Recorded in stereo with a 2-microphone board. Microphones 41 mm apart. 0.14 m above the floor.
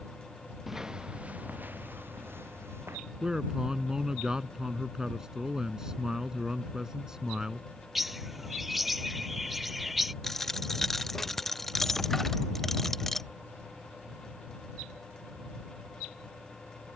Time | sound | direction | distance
0.7 | footsteps | 5° right (ahead or behind) | ?
3.2 | a man speaking | 15° right (ahead or behind) | ?
8.0 | a bird | 5° right (ahead or behind) | ?
10.2 | a dropped coin | 5° left (ahead or behind) | ?